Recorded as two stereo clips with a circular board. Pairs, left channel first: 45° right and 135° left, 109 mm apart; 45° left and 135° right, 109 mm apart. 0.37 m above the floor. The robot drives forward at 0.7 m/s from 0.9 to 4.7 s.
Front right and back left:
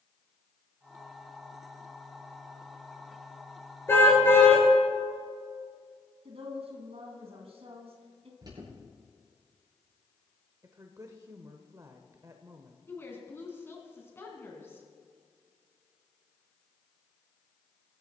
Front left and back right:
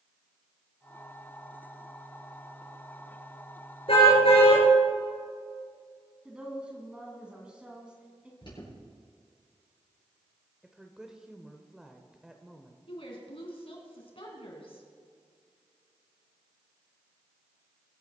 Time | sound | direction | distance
3.9 | a car horn | 20° left | 4 m
6.2 | a woman speaking | 145° left | 2.5 m
8.4 | an alarm | 85° left | 7 m
10.6 | a woman speaking | 145° left | 1.1 m
12.9 | a woman speaking | 20° left | 3.5 m